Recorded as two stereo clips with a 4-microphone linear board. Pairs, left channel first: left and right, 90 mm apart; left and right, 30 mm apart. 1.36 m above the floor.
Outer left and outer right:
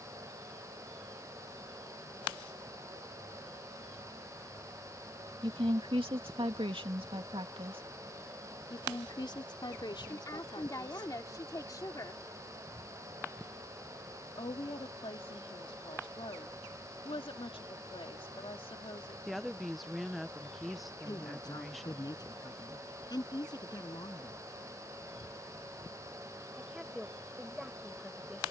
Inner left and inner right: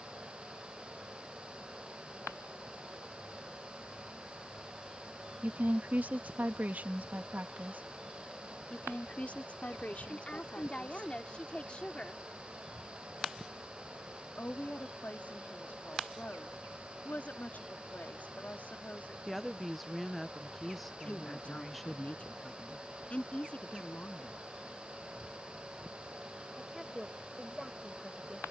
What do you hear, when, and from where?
5.4 s a woman speaking: 75° right (ahead or behind)
8.7 s a woman speaking: 55° left (ahead or behind)
10.1 s a woman speaking: 40° left (ahead or behind)
14.4 s a woman speaking: 80° left
19.3 s a woman speaking: centre (ahead or behind)
21.1 s a woman speaking: 50° left (ahead or behind)
26.5 s a woman speaking: 5° right (ahead or behind)